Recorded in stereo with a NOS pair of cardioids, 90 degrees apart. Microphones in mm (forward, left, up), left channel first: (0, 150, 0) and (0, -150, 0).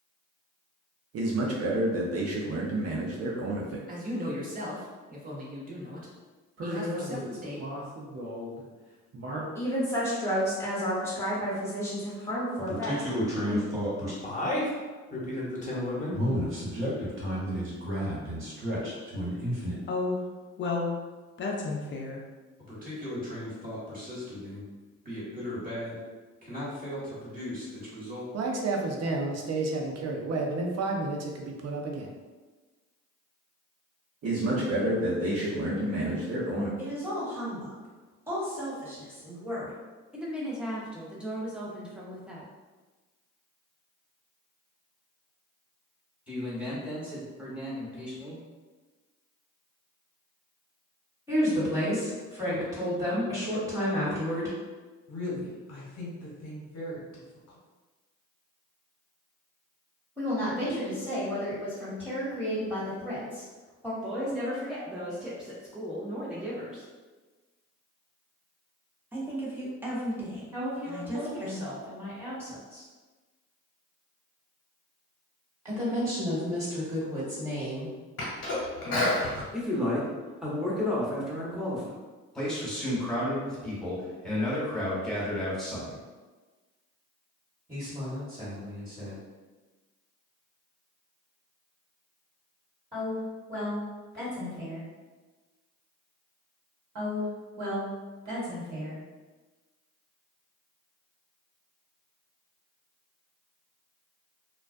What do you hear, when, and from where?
1.1 s a man speaking: 55° right, 0.5 m
3.9 s a man speaking: 30° right, 0.8 m
6.6 s a man speaking: 50° right, 0.6 m
9.6 s a woman speaking: 10° left, 1.1 m
12.6 s a man speaking: 10° right, 1.5 m
14.2 s a man speaking: 25° left, 1.0 m
16.1 s a man speaking: 40° right, 1.3 m
19.9 s a woman speaking: 40° left, 0.5 m
22.6 s a man speaking: 30° right, 1.4 m
28.3 s a man speaking: 60° right, 0.5 m
34.2 s a man speaking: 50° right, 0.9 m
36.8 s a woman speaking: 10° right, 1.4 m
40.1 s a woman speaking: 5° right, 0.6 m
46.3 s a man speaking: 5° right, 1.2 m
51.3 s a woman speaking: 10° right, 1.5 m
55.1 s a woman speaking: 60° left, 1.2 m
60.2 s a woman speaking: 5° right, 1.3 m
64.0 s a woman speaking: straight ahead, 0.6 m
69.1 s a woman speaking: 5° right, 0.9 m
70.5 s a woman speaking: 10° right, 1.5 m
75.7 s a woman speaking: 10° right, 1.4 m
78.2 s a sneeze: 55° left, 1.1 m
79.5 s a man speaking: straight ahead, 1.0 m
82.3 s a man speaking: straight ahead, 1.2 m
87.7 s a man speaking: 10° right, 1.5 m
92.9 s a woman speaking: 20° right, 1.5 m
97.0 s a woman speaking: 70° right, 1.3 m